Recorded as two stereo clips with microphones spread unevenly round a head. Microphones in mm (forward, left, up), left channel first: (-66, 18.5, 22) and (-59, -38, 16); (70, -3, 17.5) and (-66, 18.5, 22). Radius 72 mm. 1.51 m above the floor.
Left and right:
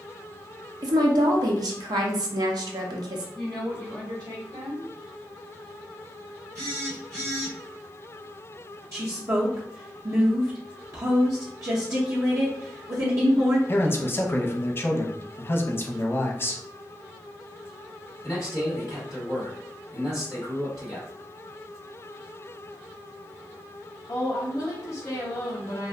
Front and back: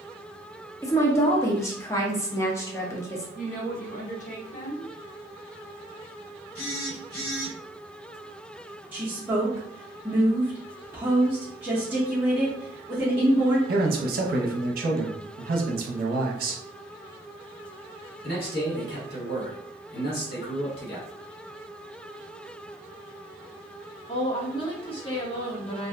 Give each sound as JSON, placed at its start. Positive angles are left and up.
{"t": 0.8, "sound": "a woman speaking", "azimuth_deg": -80, "distance_m": 0.6}
{"t": 3.4, "sound": "a woman speaking", "azimuth_deg": -50, "distance_m": 1.1}
{"t": 6.5, "sound": "a phone buzzing", "azimuth_deg": -30, "distance_m": 1.7}
{"t": 8.9, "sound": "a woman speaking", "azimuth_deg": -115, "distance_m": 0.6}
{"t": 13.7, "sound": "a man speaking", "azimuth_deg": 145, "distance_m": 0.6}
{"t": 18.2, "sound": "a man speaking", "azimuth_deg": 10, "distance_m": 1.5}
{"t": 24.1, "sound": "a woman speaking", "azimuth_deg": 45, "distance_m": 0.8}